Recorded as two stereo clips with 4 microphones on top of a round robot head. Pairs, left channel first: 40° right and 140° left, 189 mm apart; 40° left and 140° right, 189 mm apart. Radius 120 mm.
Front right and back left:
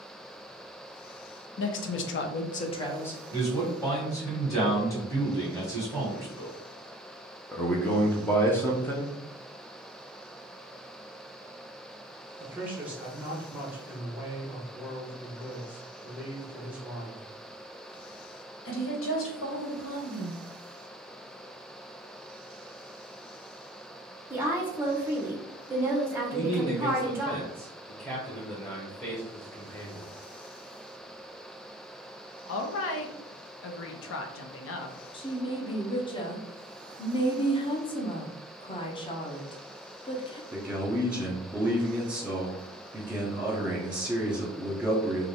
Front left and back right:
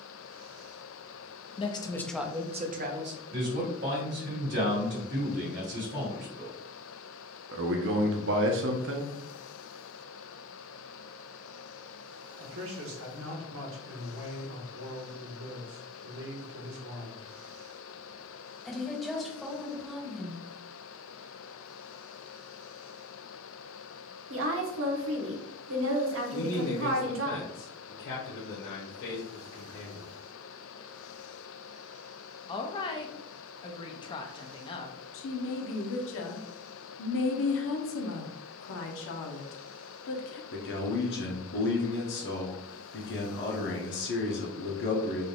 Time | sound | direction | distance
1.6 | a man speaking | 25° right | 0.8 m
3.3 | a man speaking | 115° right | 2 m
7.5 | a man speaking | 120° right | 0.6 m
12.4 | a man speaking | 135° right | 1.1 m
18.6 | a woman speaking | 50° right | 1.2 m
24.3 | a woman speaking | 140° right | 1.0 m
26.3 | a man speaking | 50° left | 1.0 m
32.5 | a woman speaking | 30° right | 0.6 m
35.1 | a woman speaking | 30° left | 0.8 m
40.5 | a man speaking | 60° left | 1.5 m